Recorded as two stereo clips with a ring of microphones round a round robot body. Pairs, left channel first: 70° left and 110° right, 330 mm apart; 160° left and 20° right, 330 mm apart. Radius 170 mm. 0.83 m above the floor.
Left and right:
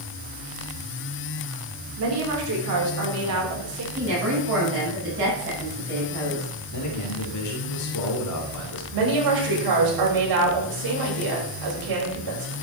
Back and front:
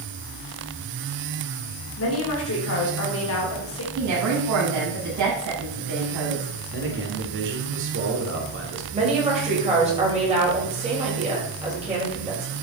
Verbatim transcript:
Many of our streetcars are made out of the same. He never informed them that the death sentence had been imposed. Then again, the vision was swallowed up by the... Many of our streetcars are made out of the same idea as a cannon condenser.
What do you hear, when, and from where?
2.0 s a woman speaking: 155° right, 3 m
4.0 s a woman speaking: 60° right, 6.5 m
6.7 s a man speaking: 30° left, 2.5 m
8.9 s a woman speaking: 95° right, 5 m